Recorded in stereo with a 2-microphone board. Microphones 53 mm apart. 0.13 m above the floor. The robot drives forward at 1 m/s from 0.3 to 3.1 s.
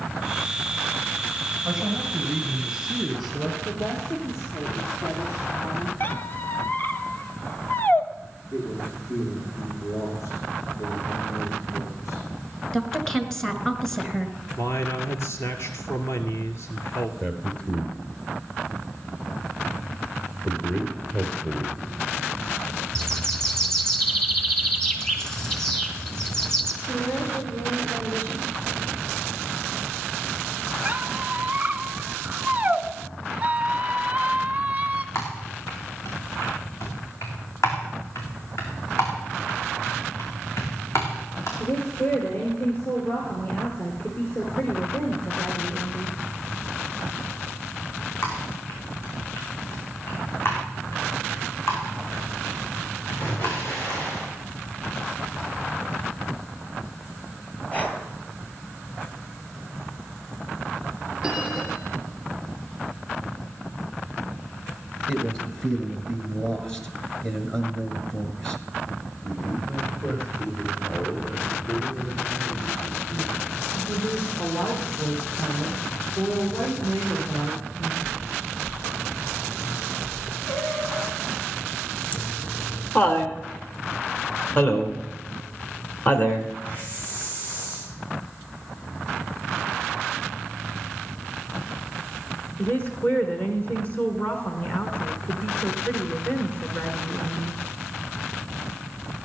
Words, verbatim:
I shall have to read in the series, so I forgot to be satisfied. It was a feeling of being lost, Doctor Kemp sat opposite her. Mine I had snatched from my knees and held there between me. The great helpful. It is true that anything so rough on the outside could be so pretty within, said Raggedy Andy. It was the feeling of being lost in an unknown forest. The evening question was followed by the feeling of anxiety for the future. To produce a lifeless planet or a white native planet. Hi. Hello. Hi there. It is queer that anything so rough on the outside could be so pretty within, said Raggedy Andy.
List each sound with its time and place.
1.6 s a woman speaking: 10° right (ahead or behind), 1.9 m; by 3.5 s 5° right (ahead or behind), 3 m
3.6 s a woman speaking: 55° left (ahead or behind), 3.5 m
6.0 s a squeak: 40° left (ahead or behind), 0.7 m
8.5 s a man speaking: 75° left (ahead or behind), 7 m
12.7 s a woman speaking: 5° left (ahead or behind), 1.6 m
14.6 s a man speaking: 60° left (ahead or behind), 2.0 m
17.2 s a man speaking: 25° left (ahead or behind), 2 m
22.9 s a bird: 10° left (ahead or behind), 1.7 m
26.8 s a woman speaking: 45° left (ahead or behind), 8 m
30.9 s a squeak: 25° right (ahead or behind), 0.7 m
35.1 s typing on a keyboard: 60° left (ahead or behind), 4 m
41.6 s a woman speaking: 35° left (ahead or behind), 2.5 m
48.2 s typing on a keyboard: 50° left (ahead or behind), 6 m
53.2 s an explosion: 35° left (ahead or behind), 7 m
57.7 s breathing: 30° left (ahead or behind), 2.5 m
61.2 s a bell: 5° right (ahead or behind), 5 m
65.1 s a man speaking: 10° left (ahead or behind), 2 m
69.2 s a man speaking: 30° left (ahead or behind), 6 m
73.7 s a woman speaking: 35° left (ahead or behind), 5 m
78.0 s chewing: 75° left (ahead or behind), 6 m
80.5 s singing: 55° left (ahead or behind), 6 m
82.1 s laughter: 30° left (ahead or behind), 1.9 m
86.6 s a hiss: 30° left (ahead or behind), 9 m
92.6 s a woman speaking: 30° left (ahead or behind), 1.6 m